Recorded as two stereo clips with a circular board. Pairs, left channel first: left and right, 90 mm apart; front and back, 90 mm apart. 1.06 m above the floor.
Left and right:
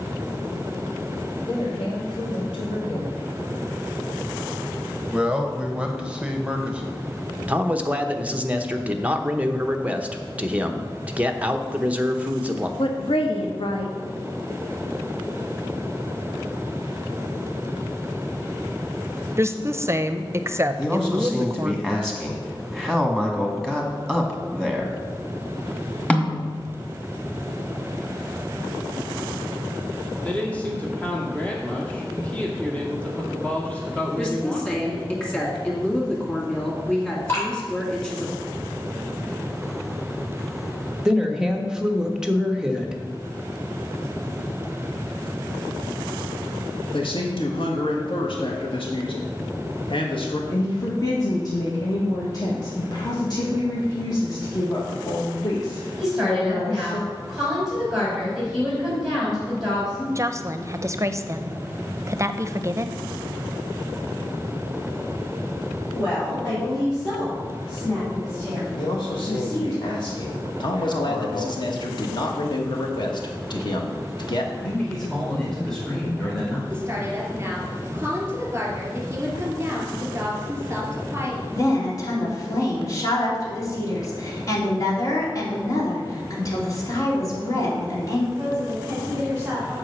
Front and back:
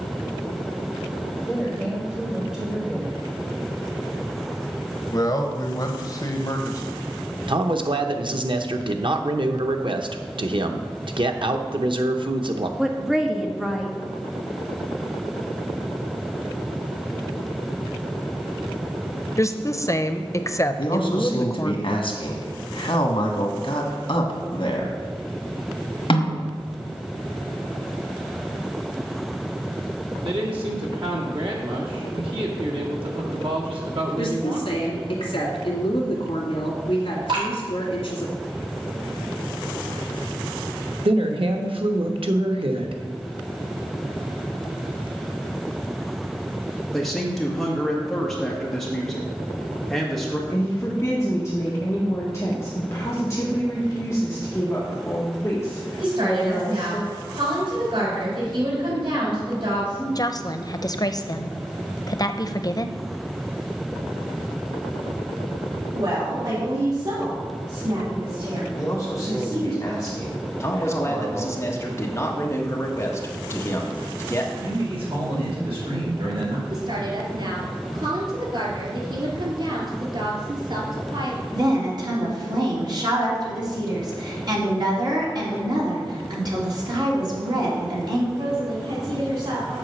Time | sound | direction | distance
1.5 | a woman speaking | 95° left | 4 m
5.1 | a man speaking | 15° right | 0.8 m
7.5 | a man speaking | 165° right | 0.8 m
12.8 | a woman speaking | 95° left | 1.3 m
19.4 | a woman speaking | 40° right | 0.6 m
20.8 | a man speaking | 5° left | 1.5 m
26.1 | a snare drum | 15° left | 1.7 m
30.2 | a man speaking | 165° left | 2 m
34.2 | a woman speaking | 10° left | 2.5 m
37.3 | dripping | 155° left | 4 m
41.0 | a woman speaking | 170° right | 1.1 m
46.9 | a man speaking | 85° left | 1.9 m
50.5 | a woman speaking | 55° left | 1.4 m
56.0 | a woman speaking | 175° right | 4.5 m
60.1 | a woman speaking | 35° right | 0.6 m
65.9 | a woman speaking | 150° left | 3.5 m
68.8 | a man speaking | 65° left | 3.5 m
70.6 | a man speaking | 60° left | 1.4 m
74.6 | a man speaking | 175° left | 4 m
76.7 | a woman speaking | 150° right | 3 m
81.5 | a woman speaking | 140° left | 2.5 m
88.4 | a woman speaking | 160° right | 3 m